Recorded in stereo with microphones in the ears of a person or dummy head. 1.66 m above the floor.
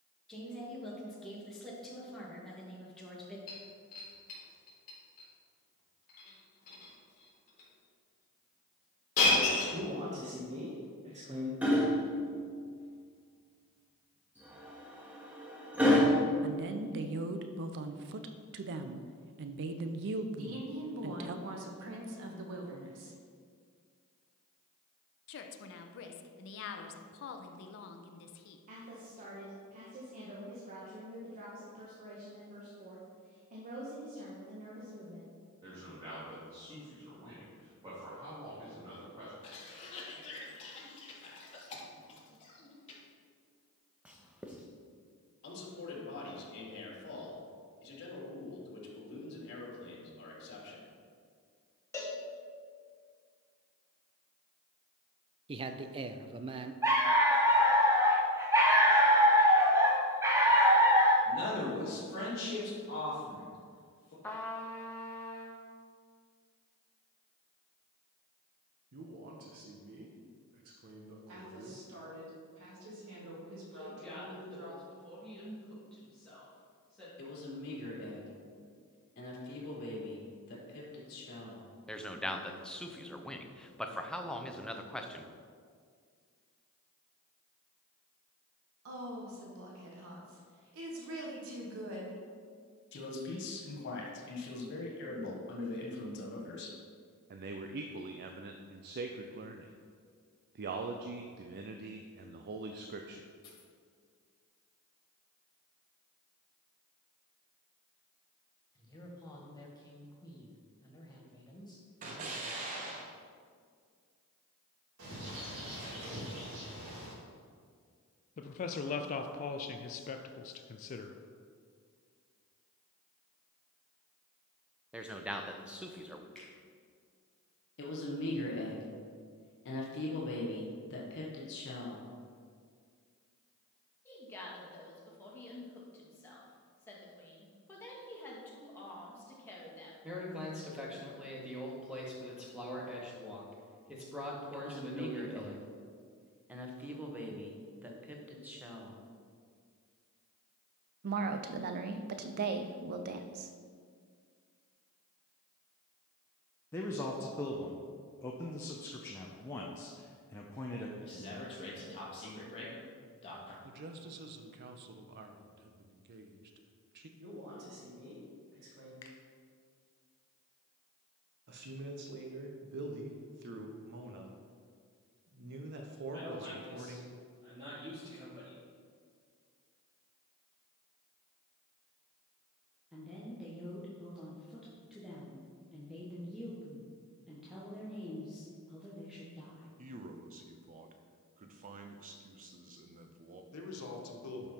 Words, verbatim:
James Andy Wilkins gave the slip to a farmer by the name of George Bid. You want to see me? Exclaimed. And then they yode both on foot to them, and bade them yield. The Indian boy was a prince of the wilderness. Shirts were now brisk, and the hours appallingly long in this heat. Athos started, passed his hand over his brow to remove the drops of perspiration that burst forth, and rose in his turn with a nervous movement. There's no doubt that the Sufis are winning, but for how long is another question. Unsupported bodies in air fall. It's a general rule to which balloons and aeroplanes are exception. He had the air of a man. Another was friendship's offering. You want to see me? Exclaimed the Athos started, passed his hand over his brow. He gathered the drops before he uncooked himself. Said it was a meager egg, and a feeble baby that pipped its shell. There's no doubt that the Sufis are winning, but for how long is another question. Oh, said Blockhead Hans, it is really too good. She loves peace and quiet, and feels very irritable under the influence of others. And they were equally eminent in sacred learning, theology, divinity, and the Holy Scripture. And hereupon there came the queen and her handmaidens. The professor left off polishing his spectacles to consider. There's no doubt that the Sufis are weak. It was a meager egg, and a feeble baby that pipped its shell. He gathered those before he unhooked himself, said the queen, for then he had two arms to carry them. Mary glanced affectionately at the old place with its flower-edged walk, its broad porch with a meager egg, and a feeble baby that pipped its shell. Tomorrow to the nunnery, but today we'll dance. They resolved to build one, opened the subscription at once, and appointed a Missus Everett's rates a top secret rate. Doctor. The Justices and Council of Ireland had been engaged. She You want to see me? Exclaimed. A few minutes later, Billy, through Mona, knew that Ford was reporting. I'm not used to company. And then they yode both on foot to them, and bade them yield them, and tell their names, other they should die. Heroes, he thought, could find excuses in that law. They resolved to build one.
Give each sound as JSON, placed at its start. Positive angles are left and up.
{"t": 0.3, "sound": "a woman speaking", "side_deg": 0, "distance_m": 2.5}
{"t": 3.5, "sound": "breaking glass", "side_deg": 40, "distance_m": 3.5}
{"t": 9.7, "sound": "a man speaking", "side_deg": -30, "distance_m": 1.3}
{"t": 11.6, "sound": "hammering", "side_deg": -10, "distance_m": 1.2}
{"t": 16.4, "sound": "a woman speaking", "side_deg": -55, "distance_m": 0.7}
{"t": 20.4, "sound": "a woman speaking", "side_deg": -70, "distance_m": 1.6}
{"t": 25.3, "sound": "a woman speaking", "side_deg": 50, "distance_m": 0.8}
{"t": 28.7, "sound": "a woman speaking", "side_deg": -40, "distance_m": 1.6}
{"t": 35.6, "sound": "a man speaking", "side_deg": -25, "distance_m": 2.5}
{"t": 39.4, "sound": "a cough", "side_deg": 35, "distance_m": 2.5}
{"t": 44.0, "sound": "writing", "side_deg": -5, "distance_m": 0.9}
{"t": 45.4, "sound": "a man speaking", "side_deg": 60, "distance_m": 3.0}
{"t": 51.9, "sound": "a cowbell", "side_deg": 15, "distance_m": 1.4}
{"t": 55.5, "sound": "a man speaking", "side_deg": -30, "distance_m": 0.6}
{"t": 56.8, "sound": "a dog barking", "side_deg": -20, "distance_m": 1.3}
{"t": 61.2, "sound": "a man speaking", "side_deg": 55, "distance_m": 3.0}
{"t": 64.2, "sound": "a trumpet", "side_deg": 10, "distance_m": 1.0}
{"t": 68.9, "sound": "a man speaking", "side_deg": -45, "distance_m": 1.0}
{"t": 71.3, "sound": "a woman speaking", "side_deg": -85, "distance_m": 4.0}
{"t": 73.7, "sound": "a woman speaking", "side_deg": 5, "distance_m": 3.0}
{"t": 77.2, "sound": "a man speaking", "side_deg": 50, "distance_m": 3.5}
{"t": 81.9, "sound": "a man speaking", "side_deg": 5, "distance_m": 0.7}
{"t": 88.8, "sound": "a woman speaking", "side_deg": -70, "distance_m": 1.4}
{"t": 92.9, "sound": "a man speaking", "side_deg": 60, "distance_m": 1.6}
{"t": 97.3, "sound": "a man speaking", "side_deg": -55, "distance_m": 0.6}
{"t": 103.4, "sound": "a dropped coin", "side_deg": 20, "distance_m": 2.5}
{"t": 108.8, "sound": "a man speaking", "side_deg": 20, "distance_m": 1.8}
{"t": 112.0, "sound": "an explosion", "side_deg": -45, "distance_m": 1.2}
{"t": 115.0, "sound": "a bird", "side_deg": -75, "distance_m": 4.0}
{"t": 118.4, "sound": "a man speaking", "side_deg": 40, "distance_m": 0.5}
{"t": 124.9, "sound": "a man speaking", "side_deg": -5, "distance_m": 0.8}
{"t": 126.3, "sound": "a finger snap", "side_deg": 5, "distance_m": 3.0}
{"t": 127.8, "sound": "a man speaking", "side_deg": 65, "distance_m": 1.4}
{"t": 134.1, "sound": "a woman speaking", "side_deg": 5, "distance_m": 2.0}
{"t": 140.0, "sound": "a man speaking", "side_deg": -10, "distance_m": 2.0}
{"t": 144.5, "sound": "a man speaking", "side_deg": -10, "distance_m": 1.2}
{"t": 151.0, "sound": "a woman speaking", "side_deg": -45, "distance_m": 0.7}
{"t": 156.7, "sound": "a man speaking", "side_deg": 10, "distance_m": 0.6}
{"t": 161.0, "sound": "a man speaking", "side_deg": 25, "distance_m": 1.9}
{"t": 163.6, "sound": "a man speaking", "side_deg": -55, "distance_m": 0.9}
{"t": 167.2, "sound": "a man speaking", "side_deg": -60, "distance_m": 3.5}
{"t": 169.0, "sound": "a finger snap", "side_deg": 20, "distance_m": 0.6}
{"t": 171.5, "sound": "a man speaking", "side_deg": -60, "distance_m": 1.2}
{"t": 176.1, "sound": "a man speaking", "side_deg": -25, "distance_m": 3.5}
{"t": 182.9, "sound": "a woman speaking", "side_deg": -5, "distance_m": 1.5}
{"t": 189.8, "sound": "a man speaking", "side_deg": -40, "distance_m": 0.8}
{"t": 193.5, "sound": "a man speaking", "side_deg": 85, "distance_m": 1.7}